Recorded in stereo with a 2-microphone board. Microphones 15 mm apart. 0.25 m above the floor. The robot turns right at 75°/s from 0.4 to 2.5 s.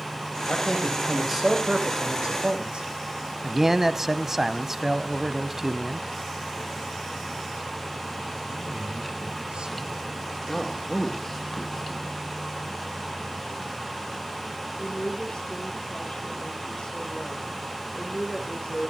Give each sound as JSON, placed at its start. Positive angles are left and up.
{"t": 0.5, "sound": "a man speaking", "azimuth_deg": 120, "distance_m": 9.0}
{"t": 3.4, "sound": "a man speaking", "side_deg": -20, "distance_m": 1.3}
{"t": 8.4, "sound": "a man speaking", "side_deg": -60, "distance_m": 5.5}
{"t": 10.5, "sound": "a man speaking", "side_deg": 10, "distance_m": 4.5}
{"t": 14.8, "sound": "a woman speaking", "side_deg": 55, "distance_m": 5.5}